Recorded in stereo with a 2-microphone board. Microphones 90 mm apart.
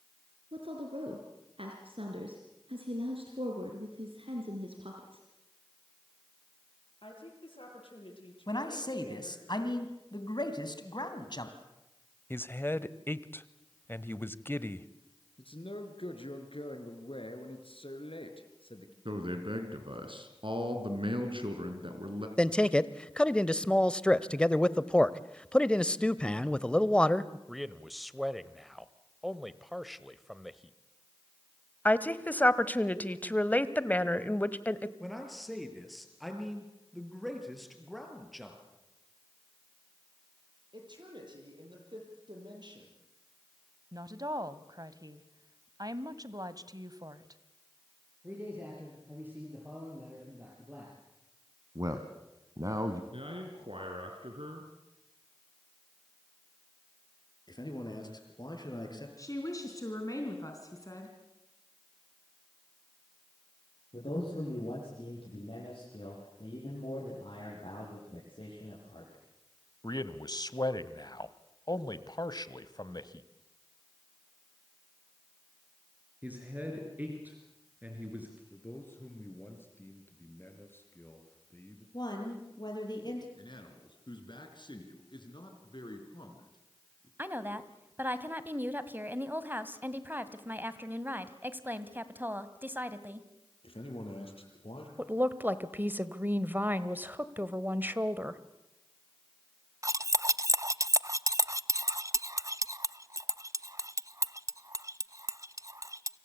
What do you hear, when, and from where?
0.5 s a woman speaking: 75° right (ahead or behind), 3.5 m
7.0 s a woman speaking: 70° left (ahead or behind), 7.5 m
8.5 s a man speaking: 50° left (ahead or behind), 2.5 m
12.3 s a man speaking: 25° left (ahead or behind), 1.0 m
15.4 s a man speaking: 75° left (ahead or behind), 4 m
19.1 s a man speaking: 65° right (ahead or behind), 4 m
22.4 s a man speaking: 10° left (ahead or behind), 0.9 m
27.5 s a man speaking: centre (ahead or behind), 1.1 m
31.9 s a woman speaking: 15° left (ahead or behind), 1.3 m
35.0 s a man speaking: centre (ahead or behind), 5 m
40.7 s a woman speaking: 55° right (ahead or behind), 8 m
43.9 s a woman speaking: 45° right (ahead or behind), 1.5 m
48.2 s a man speaking: 20° right (ahead or behind), 6.5 m
51.8 s a man speaking: 35° right (ahead or behind), 1.9 m
53.1 s a man speaking: 70° right (ahead or behind), 3.5 m
57.5 s a man speaking: 50° left (ahead or behind), 6 m
59.2 s a woman speaking: 35° left (ahead or behind), 3.5 m
63.9 s a man speaking: 70° left (ahead or behind), 9.5 m
69.8 s a man speaking: 50° left (ahead or behind), 1.3 m
76.2 s a man speaking: 20° right (ahead or behind), 4.5 m
78.5 s a man speaking: 25° left (ahead or behind), 5.5 m
81.9 s a woman speaking: 50° left (ahead or behind), 7 m
83.4 s a man speaking: 55° left (ahead or behind), 4 m
87.2 s a woman speaking: 20° right (ahead or behind), 1.8 m
93.6 s a man speaking: 80° left, 7.5 m
95.0 s a woman speaking: 20° right (ahead or behind), 1.2 m
99.8 s cutlery clinking: 35° right (ahead or behind), 0.5 m